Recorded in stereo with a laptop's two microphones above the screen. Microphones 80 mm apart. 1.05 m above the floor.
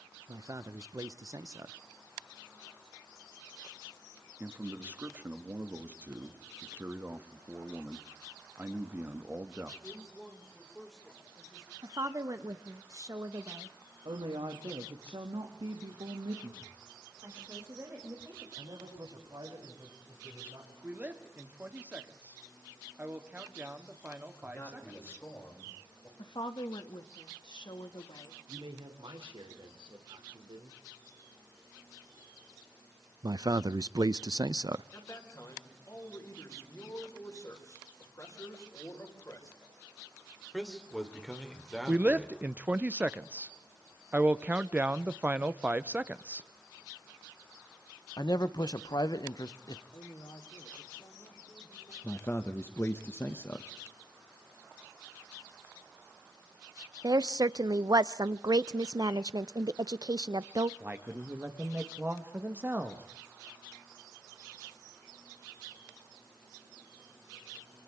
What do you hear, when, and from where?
0.3 s a man speaking: 45° right (ahead or behind), 0.8 m
4.4 s a man speaking: 25° right (ahead or behind), 1.7 m
9.8 s a woman speaking: centre (ahead or behind), 4.5 m
11.8 s a woman speaking: 45° right (ahead or behind), 1.1 m
14.1 s a woman speaking: 75° right (ahead or behind), 1.9 m
17.2 s a woman speaking: 30° right (ahead or behind), 5.5 m
18.6 s a man speaking: 55° right (ahead or behind), 7.5 m
20.8 s a woman speaking: 20° right (ahead or behind), 2.5 m
24.4 s a man speaking: 35° left (ahead or behind), 6 m
26.2 s a woman speaking: 65° left (ahead or behind), 1.8 m
28.5 s a man speaking: 90° right, 2.5 m
33.2 s a man speaking: 55° right (ahead or behind), 0.5 m
34.9 s a man speaking: 40° left (ahead or behind), 4 m
40.5 s a man speaking: 5° left (ahead or behind), 3 m
41.9 s a woman speaking: 20° right (ahead or behind), 0.6 m
48.2 s a man speaking: 50° left (ahead or behind), 0.7 m
49.9 s a woman speaking: 60° left (ahead or behind), 3 m
52.0 s a man speaking: 30° left (ahead or behind), 1.4 m
57.0 s a woman speaking: 55° right (ahead or behind), 0.5 m
60.8 s a man speaking: 25° right (ahead or behind), 1.0 m